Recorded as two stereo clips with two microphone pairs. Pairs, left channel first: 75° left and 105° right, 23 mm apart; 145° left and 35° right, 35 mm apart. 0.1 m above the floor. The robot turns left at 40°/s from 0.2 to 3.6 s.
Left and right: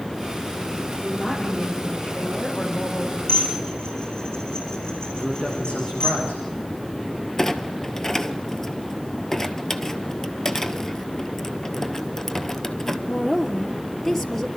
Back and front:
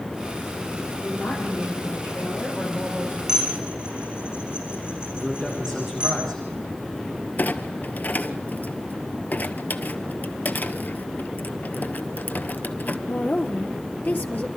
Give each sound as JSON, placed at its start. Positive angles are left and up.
{"t": 1.0, "sound": "a woman speaking", "azimuth_deg": 145, "distance_m": 8.5}
{"t": 3.3, "sound": "dishes clattering", "azimuth_deg": 35, "distance_m": 4.5}
{"t": 5.1, "sound": "a man speaking", "azimuth_deg": 65, "distance_m": 7.5}
{"t": 7.4, "sound": "a clunk", "azimuth_deg": 135, "distance_m": 0.9}
{"t": 13.1, "sound": "a woman speaking", "azimuth_deg": 140, "distance_m": 1.6}